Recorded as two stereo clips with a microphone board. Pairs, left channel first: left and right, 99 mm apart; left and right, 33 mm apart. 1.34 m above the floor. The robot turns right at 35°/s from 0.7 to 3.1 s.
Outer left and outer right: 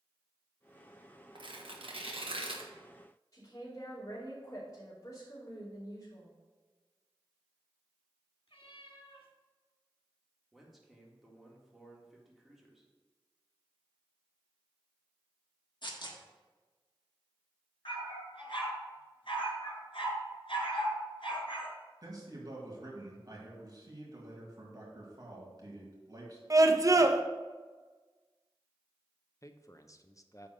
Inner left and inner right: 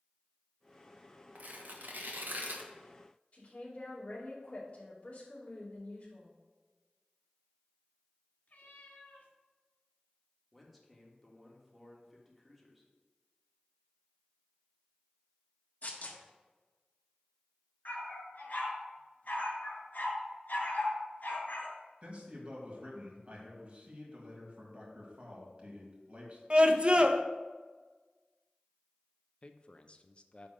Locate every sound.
1.4 s tearing paper: 115° right, 1.2 m; by 2.7 s 70° right, 1.2 m
3.3 s a woman speaking: 40° left (ahead or behind), 3 m
8.5 s a cat meowing: 75° left (ahead or behind), 2 m
10.5 s a man speaking: centre (ahead or behind), 1.9 m
15.8 s tearing paper: 55° left (ahead or behind), 1.3 m
17.9 s a dog barking: 70° left (ahead or behind), 3 m
22.0 s a man speaking: 40° right (ahead or behind), 1.9 m
26.5 s a scream: 35° right (ahead or behind), 0.6 m
29.4 s a man speaking: 35° left (ahead or behind), 0.7 m